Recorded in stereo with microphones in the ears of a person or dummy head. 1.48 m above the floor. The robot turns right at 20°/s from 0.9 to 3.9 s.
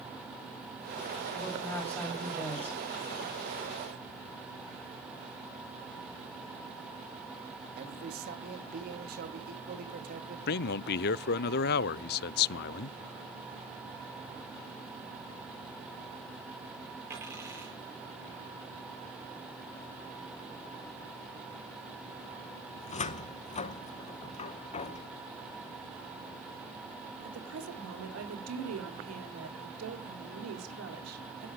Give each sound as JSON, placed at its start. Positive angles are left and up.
{"t": 1.4, "sound": "a woman speaking", "side_deg": 20, "distance_m": 8.5}
{"t": 7.8, "sound": "a man speaking", "side_deg": -45, "distance_m": 3.0}
{"t": 10.5, "sound": "a man speaking", "side_deg": 55, "distance_m": 0.6}
{"t": 17.1, "sound": "a dropped coin", "side_deg": -10, "distance_m": 9.0}
{"t": 22.8, "sound": "a cupboard door", "side_deg": 30, "distance_m": 0.8}
{"t": 27.2, "sound": "a woman speaking", "side_deg": -85, "distance_m": 4.0}